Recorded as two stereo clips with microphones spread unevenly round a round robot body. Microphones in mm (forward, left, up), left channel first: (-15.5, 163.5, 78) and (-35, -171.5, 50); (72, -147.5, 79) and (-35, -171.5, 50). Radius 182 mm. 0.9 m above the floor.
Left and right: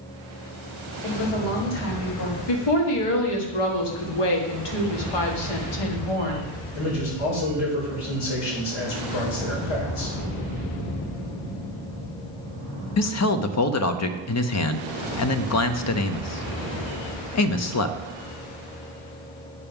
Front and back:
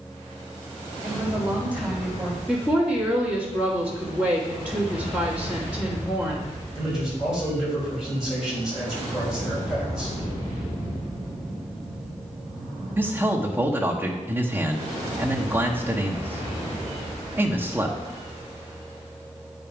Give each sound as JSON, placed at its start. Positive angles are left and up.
{"t": 1.0, "sound": "a woman speaking", "azimuth_deg": 100, "distance_m": 3.5}
{"t": 2.5, "sound": "a woman speaking", "azimuth_deg": 100, "distance_m": 2.0}
{"t": 6.8, "sound": "a man speaking", "azimuth_deg": 90, "distance_m": 4.0}
{"t": 13.0, "sound": "a man speaking", "azimuth_deg": 130, "distance_m": 0.8}